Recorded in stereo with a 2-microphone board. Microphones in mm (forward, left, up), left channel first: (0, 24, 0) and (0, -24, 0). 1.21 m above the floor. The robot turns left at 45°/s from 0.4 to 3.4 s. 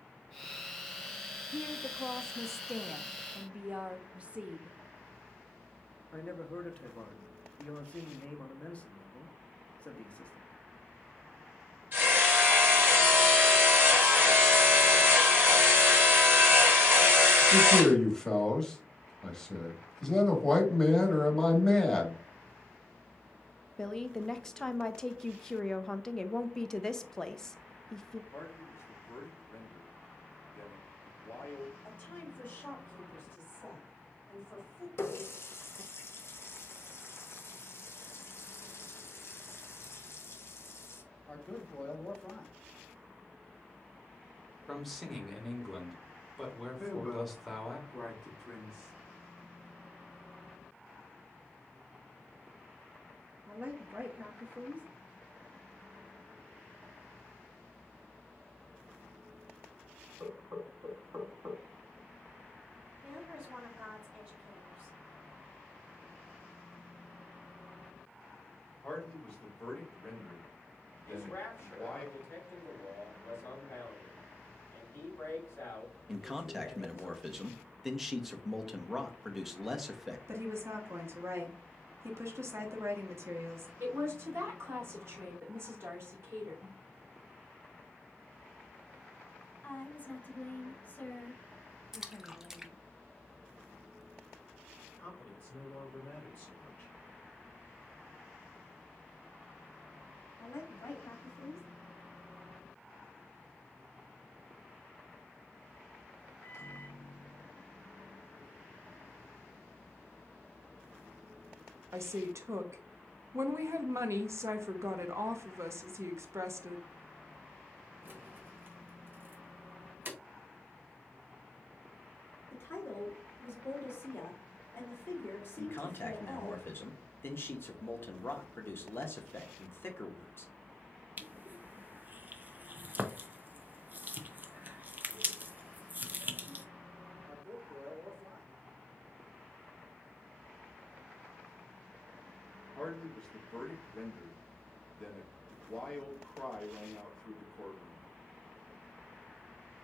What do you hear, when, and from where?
1.5 s a woman speaking: 50° left, 0.6 m; by 4.8 s 35° right, 0.6 m
6.1 s a man speaking: 25° left (ahead or behind), 0.8 m
11.9 s hammering: 45° right (ahead or behind), 2.5 m
17.5 s a man speaking: 10° left (ahead or behind), 1.4 m
23.8 s a woman speaking: 10° left (ahead or behind), 0.6 m
28.3 s a man speaking: 65° left (ahead or behind), 1.4 m
31.8 s a woman speaking: 40° left (ahead or behind), 3.5 m
35.0 s a running tap: 60° left (ahead or behind), 0.7 m
41.3 s a man speaking: 25° left (ahead or behind), 1.1 m
44.7 s a man speaking: 5° left (ahead or behind), 1.5 m
46.8 s a man speaking: 20° left (ahead or behind), 1.8 m
53.5 s a woman speaking: 30° right (ahead or behind), 0.8 m
60.2 s knocking: 60° right (ahead or behind), 1.7 m
63.0 s a woman speaking: 35° right (ahead or behind), 1.9 m
68.8 s a man speaking: 30° left (ahead or behind), 3 m
71.0 s a man speaking: 55° left (ahead or behind), 4 m
76.1 s a man speaking: 5° right (ahead or behind), 0.9 m
80.3 s a woman speaking: 65° right (ahead or behind), 1.0 m
83.8 s a woman speaking: 60° right (ahead or behind), 2.5 m
89.6 s a woman speaking: 35° left (ahead or behind), 1.0 m
91.9 s a splash: 10° right (ahead or behind), 0.5 m
95.0 s a man speaking: 35° left (ahead or behind), 3.5 m
100.4 s a woman speaking: 85° left, 1.5 m
106.4 s a microwave: 65° left (ahead or behind), 1.2 m
111.9 s a woman speaking: 75° right (ahead or behind), 0.8 m
118.0 s keys jangling: 50° right (ahead or behind), 1.0 m
122.5 s a woman speaking: 50° left (ahead or behind), 2 m
125.6 s a man speaking: 55° left (ahead or behind), 1.1 m
131.2 s crushing: 40° right (ahead or behind), 0.6 m
137.2 s a man speaking: 65° right (ahead or behind), 1.6 m
142.8 s a man speaking: 15° left (ahead or behind), 1.3 m